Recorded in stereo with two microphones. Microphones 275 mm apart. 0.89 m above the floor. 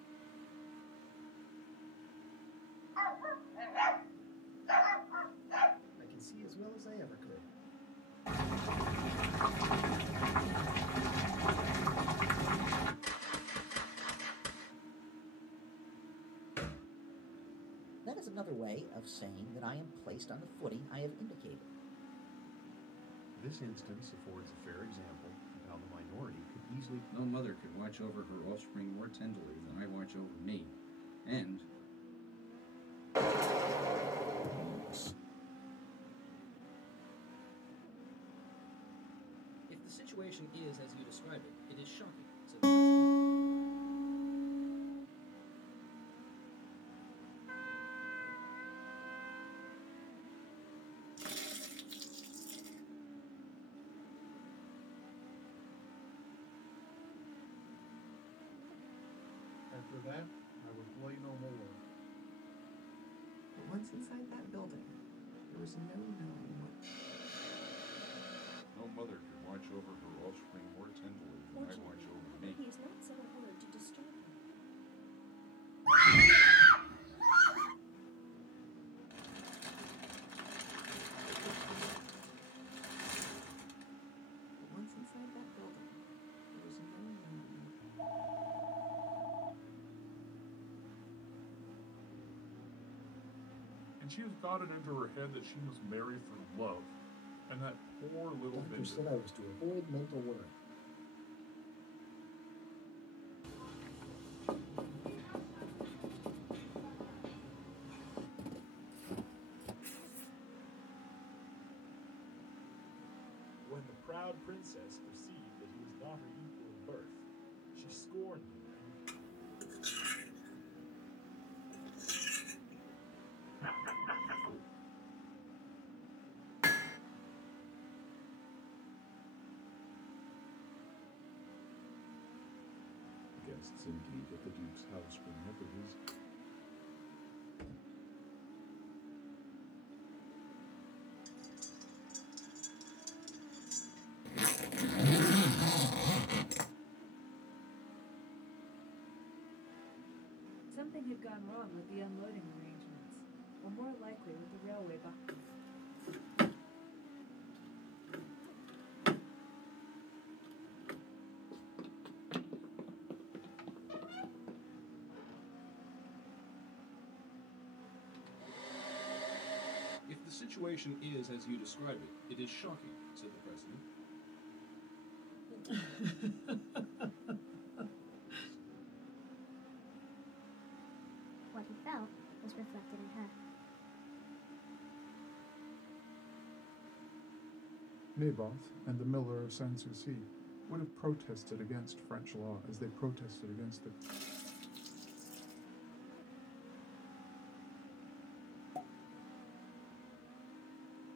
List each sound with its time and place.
3.0 s a dog barking: 10° right (ahead or behind), 1.0 m; by 5.8 s 55° left (ahead or behind), 1.0 m
6.0 s a man speaking: 35° left (ahead or behind), 1.1 m
8.3 s boiling: 10° left (ahead or behind), 1.6 m
13.0 s a whoosh: 50° right (ahead or behind), 1.6 m
16.6 s a thud: 10° left (ahead or behind), 0.6 m
18.1 s a man speaking: 20° right (ahead or behind), 0.6 m
23.4 s a man speaking: 5° right (ahead or behind), 0.7 m
27.1 s a man speaking: 45° left (ahead or behind), 1.0 m
33.1 s a drill: 10° right (ahead or behind), 0.7 m
39.7 s a man speaking: 45° left (ahead or behind), 0.9 m
42.6 s a guitar: 10° left (ahead or behind), 0.9 m
47.5 s a trumpet: 40° right (ahead or behind), 0.7 m
51.2 s a crack: 45° right (ahead or behind), 0.7 m
59.7 s a man speaking: 20° left (ahead or behind), 0.9 m
63.6 s a woman speaking: 70° left (ahead or behind), 1.3 m
66.8 s a hiss: 35° left (ahead or behind), 0.8 m
68.7 s a man speaking: 5° left (ahead or behind), 0.8 m
71.5 s a woman speaking: 20° right (ahead or behind), 0.7 m
75.9 s a scream: 35° right (ahead or behind), 0.6 m
79.1 s crumpling: 10° right (ahead or behind), 1.2 m
84.6 s a woman speaking: 20° left (ahead or behind), 0.7 m
87.8 s a phone ringing: 45° right (ahead or behind), 0.8 m
94.0 s a man speaking: 15° right (ahead or behind), 1.0 m
98.5 s a man speaking: 25° left (ahead or behind), 1.3 m
103.4 s knocking: 5° left (ahead or behind), 0.7 m
108.4 s footsteps: 20° right (ahead or behind), 1.0 m; by 109.7 s 25° right (ahead or behind), 1.1 m
109.8 s tearing paper: 10° left (ahead or behind), 0.5 m
113.7 s a man speaking: 10° left (ahead or behind), 1.4 m
119.1 s cutlery clinking: 45° left (ahead or behind), 0.9 m
123.6 s an alarm: 40° right (ahead or behind), 1.9 m
126.6 s hammering: 10° right (ahead or behind), 0.6 m
133.4 s a man speaking: 10° right (ahead or behind), 0.6 m
136.1 s breaking glass: 55° right (ahead or behind), 1.4 m
137.6 s a thud: 55° right (ahead or behind), 0.9 m
141.2 s cutlery clinking: 45° right (ahead or behind), 0.7 m
144.2 s a zipper: 40° left (ahead or behind), 0.6 m
150.7 s a woman speaking: 30° left (ahead or behind), 0.9 m
155.3 s a drawer: 50° right (ahead or behind), 0.6 m
161.5 s running footsteps: 5° right (ahead or behind), 1.2 m
163.6 s a squeak: 70° left (ahead or behind), 0.5 m
168.1 s a hair dryer: 20° left (ahead or behind), 0.7 m
170.1 s a man speaking: 35° left (ahead or behind), 0.9 m
175.5 s a giggle: 5° left (ahead or behind), 1.5 m
181.5 s a woman speaking: 10° right (ahead or behind), 0.7 m
188.2 s a man speaking: 10° right (ahead or behind), 0.8 m
194.0 s a crack: 70° right (ahead or behind), 1.0 m
198.8 s a pop: 10° right (ahead or behind), 0.8 m